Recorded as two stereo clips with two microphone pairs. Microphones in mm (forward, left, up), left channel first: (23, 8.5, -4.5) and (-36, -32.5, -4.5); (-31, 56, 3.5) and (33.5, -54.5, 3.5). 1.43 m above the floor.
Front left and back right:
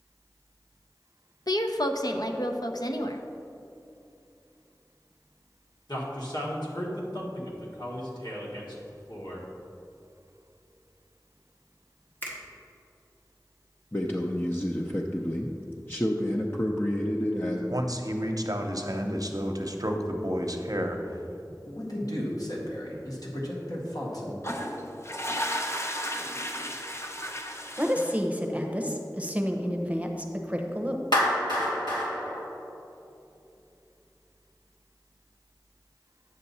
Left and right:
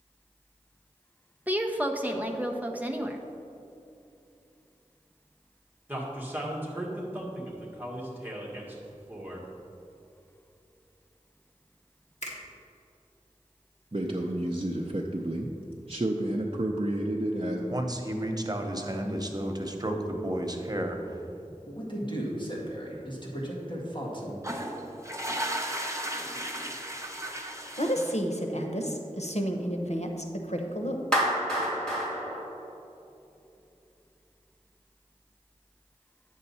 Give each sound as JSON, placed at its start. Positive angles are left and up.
{"t": 1.5, "sound": "a woman speaking", "azimuth_deg": 15, "distance_m": 0.7}
{"t": 5.9, "sound": "a man speaking", "azimuth_deg": 15, "distance_m": 1.8}
{"t": 12.2, "sound": "a finger snap", "azimuth_deg": 100, "distance_m": 1.4}
{"t": 13.9, "sound": "a man speaking", "azimuth_deg": -25, "distance_m": 0.5}
{"t": 17.7, "sound": "a man speaking", "azimuth_deg": -120, "distance_m": 0.8}
{"t": 21.7, "sound": "a man speaking", "azimuth_deg": 70, "distance_m": 1.8}
{"t": 24.4, "sound": "a toilet flushing", "azimuth_deg": 0, "distance_m": 0.6}
{"t": 27.8, "sound": "a woman speaking", "azimuth_deg": 145, "distance_m": 0.8}
{"t": 31.1, "sound": "a clap", "azimuth_deg": 35, "distance_m": 2.5}